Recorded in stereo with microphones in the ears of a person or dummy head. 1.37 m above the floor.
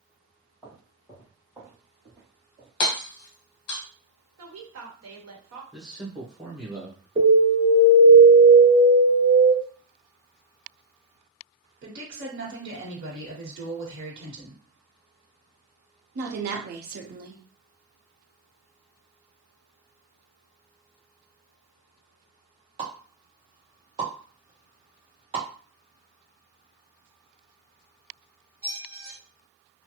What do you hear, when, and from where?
0.6 s footsteps: centre (ahead or behind), 1.9 m; by 2.7 s 30° right (ahead or behind), 1.5 m
2.8 s hammering: 50° left (ahead or behind), 0.6 m
4.4 s a woman speaking: 75° right (ahead or behind), 1.1 m
5.7 s a man speaking: 5° left (ahead or behind), 0.9 m
7.2 s an alarm: 25° right (ahead or behind), 1.2 m
11.8 s a woman speaking: 50° right (ahead or behind), 1.1 m
16.1 s a woman speaking: 55° right (ahead or behind), 0.9 m
22.8 s a pop: 20° right (ahead or behind), 1.5 m
28.6 s a squeak: 25° right (ahead or behind), 0.7 m